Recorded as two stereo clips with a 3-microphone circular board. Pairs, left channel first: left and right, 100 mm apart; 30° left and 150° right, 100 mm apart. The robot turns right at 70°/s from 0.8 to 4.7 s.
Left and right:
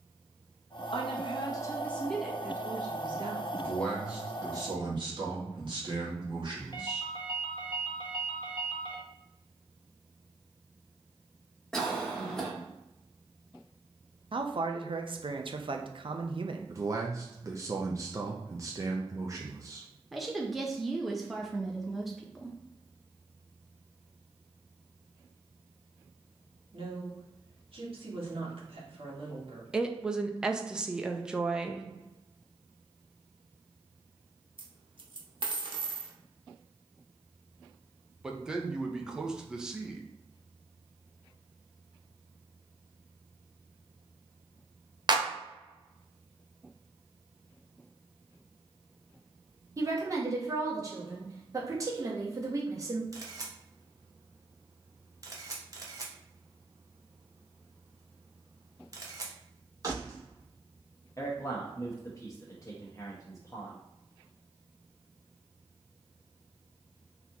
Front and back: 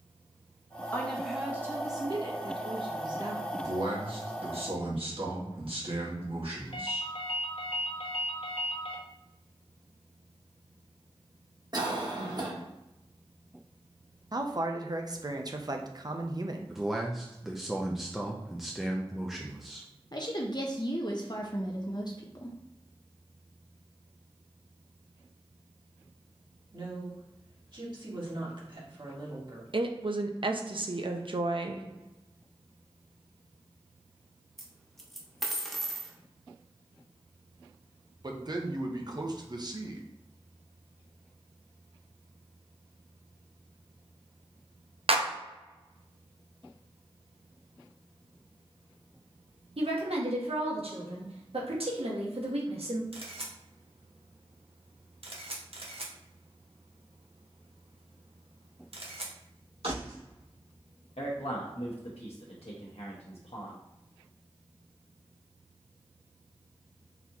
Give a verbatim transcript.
I never heard till this minute that autumn was down. It relaxed and saw him stomp and stand motionless. How far did her experience reflect a common human? At last, they saw him stomp and stand motionless. I should have guessed you as far from it as most people. No, Gypsy was not the pet for a little girl. It was an ecstasy of joy. But then you would be close to the sea. He recommended it for all the children, but particularly for the weakness in... Eric Blount moved the piece that had taken Harrington's pawn.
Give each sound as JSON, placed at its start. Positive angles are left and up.
{"t": 0.9, "sound": "a woman speaking", "azimuth_deg": 95, "distance_m": 1.0}
{"t": 3.5, "sound": "a man speaking", "azimuth_deg": 150, "distance_m": 1.6}
{"t": 6.7, "sound": "a ringtone", "azimuth_deg": 50, "distance_m": 0.8}
{"t": 11.7, "sound": "a cough", "azimuth_deg": 175, "distance_m": 1.4}
{"t": 14.3, "sound": "a man speaking", "azimuth_deg": -110, "distance_m": 0.5}
{"t": 16.7, "sound": "a man speaking", "azimuth_deg": -65, "distance_m": 0.5}
{"t": 20.1, "sound": "a woman speaking", "azimuth_deg": 0, "distance_m": 0.5}
{"t": 26.7, "sound": "a woman speaking", "azimuth_deg": -115, "distance_m": 1.6}
{"t": 29.7, "sound": "a woman speaking", "azimuth_deg": -170, "distance_m": 0.5}
{"t": 34.6, "sound": "a dropped coin", "azimuth_deg": -60, "distance_m": 0.9}
{"t": 38.2, "sound": "a man speaking", "azimuth_deg": -170, "distance_m": 0.7}
{"t": 45.1, "sound": "a clap", "azimuth_deg": -135, "distance_m": 0.7}
{"t": 49.8, "sound": "a woman speaking", "azimuth_deg": -145, "distance_m": 1.2}
{"t": 53.1, "sound": "a camera shutter", "azimuth_deg": -145, "distance_m": 1.0}
{"t": 59.8, "sound": "keys jangling", "azimuth_deg": -145, "distance_m": 1.7}
{"t": 61.2, "sound": "a man speaking", "azimuth_deg": 30, "distance_m": 0.8}